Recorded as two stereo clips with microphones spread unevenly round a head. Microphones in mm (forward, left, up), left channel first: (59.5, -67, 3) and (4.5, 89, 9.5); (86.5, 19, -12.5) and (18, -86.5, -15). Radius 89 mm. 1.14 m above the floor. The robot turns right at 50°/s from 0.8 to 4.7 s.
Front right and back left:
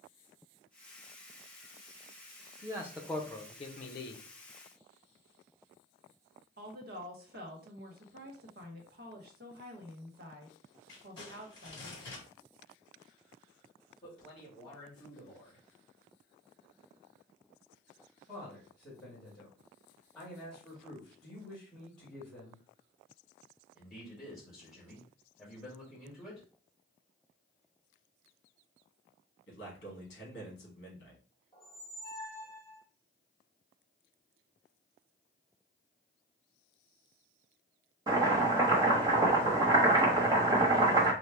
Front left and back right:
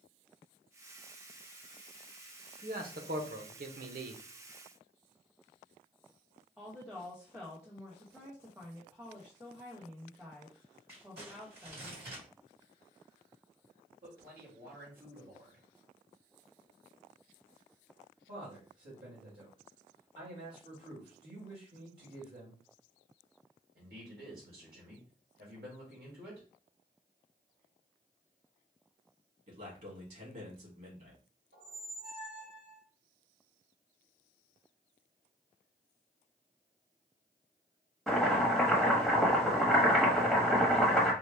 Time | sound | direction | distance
2.6 | a man speaking | straight behind | 0.7 m
6.6 | a woman speaking | 150° left | 1.0 m
10.9 | crumpling | 135° right | 2.0 m
14.0 | a man speaking | 140° right | 1.9 m
18.3 | a man speaking | 140° right | 1.7 m
23.8 | a man speaking | 145° right | 1.5 m
29.5 | a man speaking | 100° right | 2.5 m
31.5 | a squeak | 140° right | 1.6 m
38.1 | chopping | 145° left | 1.0 m